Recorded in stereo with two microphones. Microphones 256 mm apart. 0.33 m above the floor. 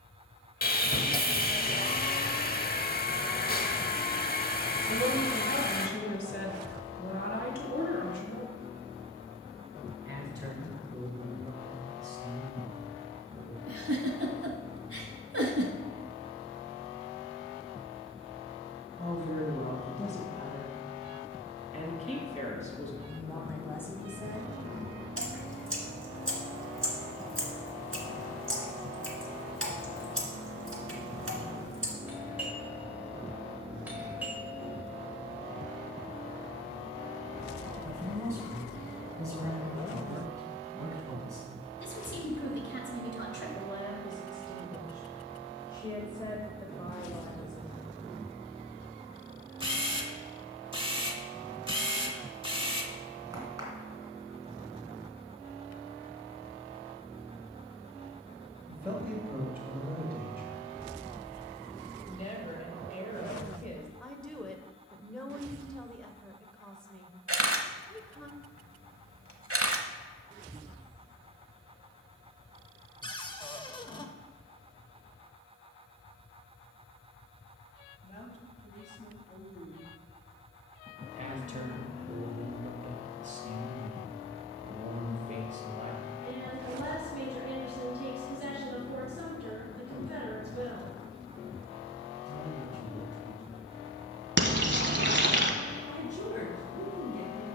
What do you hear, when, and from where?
0.6 s sawing: 35° left (ahead or behind), 0.7 m
4.9 s a woman speaking: 45° left (ahead or behind), 2 m
10.1 s a man speaking: 15° right (ahead or behind), 1.3 m
13.7 s a giggle: 60° right (ahead or behind), 1.3 m
19.0 s a woman speaking: 30° left (ahead or behind), 2 m
23.1 s a woman speaking: 10° left (ahead or behind), 2 m
25.2 s dripping: 55° right (ahead or behind), 1.7 m
32.1 s a doorbell: 5° right (ahead or behind), 1.8 m
37.8 s a man speaking: 10° right (ahead or behind), 3 m
41.8 s a woman speaking: 45° left (ahead or behind), 2.0 m
43.5 s a woman speaking: 15° left (ahead or behind), 1.0 m
49.6 s a camera shutter: 20° right (ahead or behind), 1.0 m
53.3 s a crack: 15° right (ahead or behind), 3 m
58.7 s a man speaking: 5° right (ahead or behind), 1.6 m
62.0 s a woman speaking: 25° left (ahead or behind), 1.9 m
64.0 s a woman speaking: 5° left (ahead or behind), 0.9 m
67.3 s a camera shutter: 60° right (ahead or behind), 0.8 m
73.0 s a cupboard door: 20° left (ahead or behind), 0.7 m
78.0 s a woman speaking: 30° left (ahead or behind), 1.7 m
81.2 s a man speaking: 30° right (ahead or behind), 1.4 m
86.2 s a woman speaking: 25° left (ahead or behind), 2.5 m
92.2 s a man speaking: 70° left (ahead or behind), 3.5 m
94.4 s frying: 45° right (ahead or behind), 0.9 m
95.9 s a woman speaking: 30° left (ahead or behind), 3.5 m